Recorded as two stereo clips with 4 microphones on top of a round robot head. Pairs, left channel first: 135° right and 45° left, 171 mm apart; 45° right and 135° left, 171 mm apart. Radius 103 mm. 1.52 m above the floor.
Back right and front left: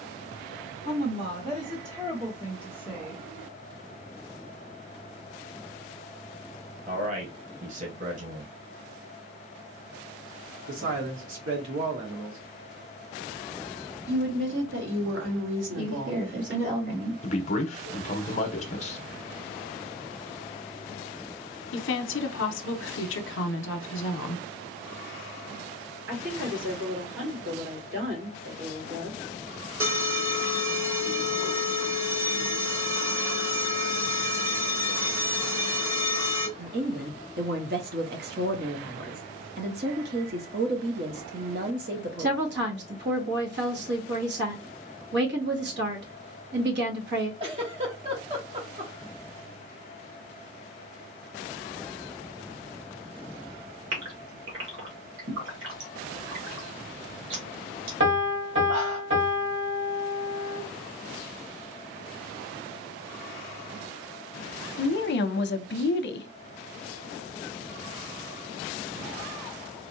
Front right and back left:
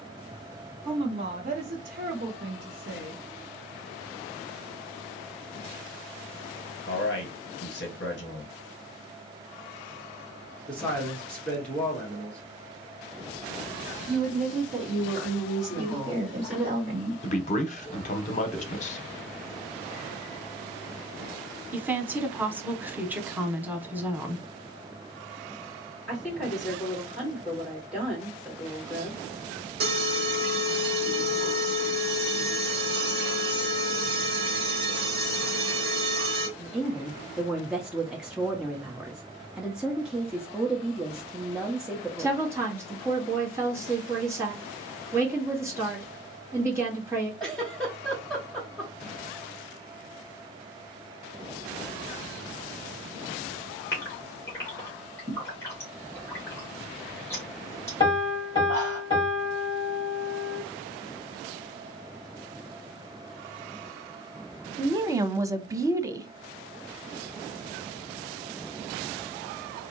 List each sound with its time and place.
0.8 s a woman speaking: 65° left, 1.3 m; by 3.2 s 135° left, 1.4 m
6.9 s a man speaking: 10° right, 0.9 m
10.7 s a man speaking: 40° left, 1.2 m
14.1 s a woman speaking: 50° left, 1.8 m
15.8 s a woman speaking: 80° left, 1.9 m
17.2 s a man speaking: 85° right, 0.7 m
21.7 s a woman speaking: 140° right, 0.7 m
26.1 s a woman speaking: 50° left, 2.5 m
29.8 s an alarm: 120° left, 1.3 m
36.6 s a woman speaking: 55° left, 0.5 m
42.2 s a woman speaking: 60° left, 1.4 m
47.4 s a giggle: 40° left, 0.8 m
53.9 s a gasp: 35° left, 1.8 m
58.0 s a piano: 25° left, 2.0 m
64.8 s a woman speaking: 150° right, 0.6 m